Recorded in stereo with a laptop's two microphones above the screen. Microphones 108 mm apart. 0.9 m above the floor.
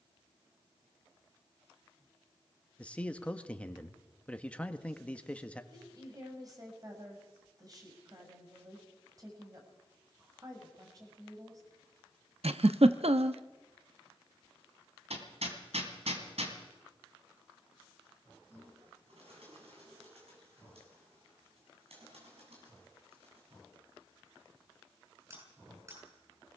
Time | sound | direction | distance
2.8 | a man speaking | 15° left (ahead or behind) | 1.5 m
5.7 | a woman speaking | 35° right (ahead or behind) | 6.5 m
12.4 | a giggle | 75° right (ahead or behind) | 0.7 m
15.1 | hammering | 75° right (ahead or behind) | 3 m
18.5 | a bird | 70° right (ahead or behind) | 7.5 m
25.3 | cutlery clinking | 30° right (ahead or behind) | 8.5 m